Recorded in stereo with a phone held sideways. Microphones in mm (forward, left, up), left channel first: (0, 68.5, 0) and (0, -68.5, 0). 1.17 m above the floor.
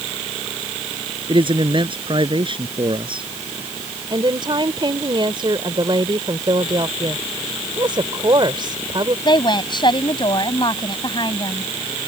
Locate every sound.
1.3 s a man speaking: 40° right (ahead or behind)
4.1 s a woman speaking: 40° right (ahead or behind)
9.2 s a woman speaking: 35° left (ahead or behind)